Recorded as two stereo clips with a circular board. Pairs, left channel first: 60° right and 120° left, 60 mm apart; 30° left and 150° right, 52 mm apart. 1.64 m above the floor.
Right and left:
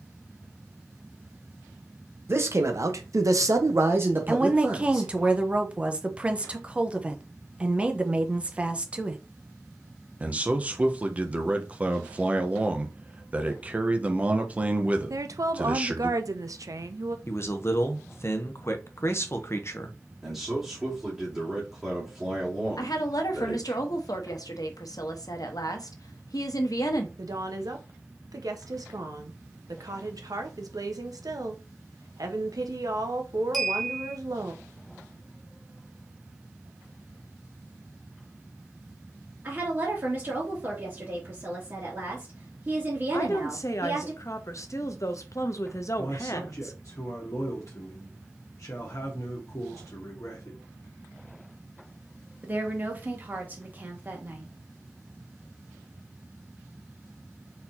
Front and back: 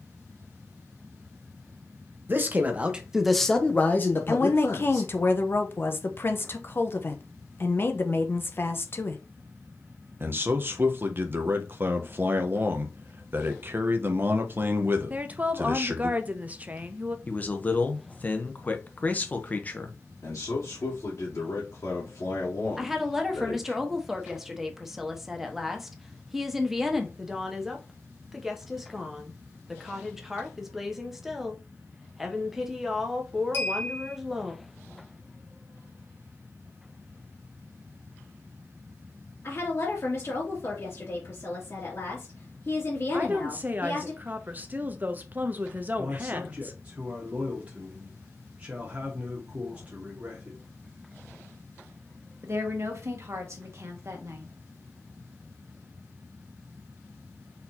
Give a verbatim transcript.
This came about through the sudden rise in the public funds. And when they came to where the rope was, the prince took hold of it and made the maidens fast to it. And so swiftly did the red cloud fly along that it carried the monoplane with it. There are twelve armed guards in this train who... He was a little, thin, quick, graceful creature. And so swiftly did the red cloud fly along. I had a letter from Mister Oglethorpe yesterday, Priscilla said at last. He is in Vienna. The dawn is up. The guest is gone. The cottage hearth is blazing still. Heaven pity all poor wanderers low. I had a letter from Mister Oglethorpe yesterday, Priscilla said at last. He is in Vienna now. I don't now. say he Isaac to... Cropper steals those plums with his own My hands. My subjects who are loyal to me shall have no cause to regret it. There were no faint hearts in the camp that night.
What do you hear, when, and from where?
2.3 s a man speaking: 165° left, 1.1 m; by 5.1 s 50° left, 1.5 m
4.3 s a woman speaking: 55° left, 0.7 m
10.2 s a man speaking: 175° right, 0.8 m
15.1 s a woman speaking: 150° left, 0.6 m
17.3 s a man speaking: 25° right, 0.7 m
20.2 s a man speaking: 40° left, 1.9 m
22.8 s a woman speaking: 65° right, 1.0 m
27.2 s a woman speaking: 125° left, 1.0 m
33.5 s a clink: 30° left, 1.1 m
39.4 s a woman speaking: 70° left, 2.5 m
43.1 s a woman speaking: 95° right, 0.8 m
46.0 s a man speaking: 90° right, 1.3 m
52.4 s a woman speaking: straight behind, 1.5 m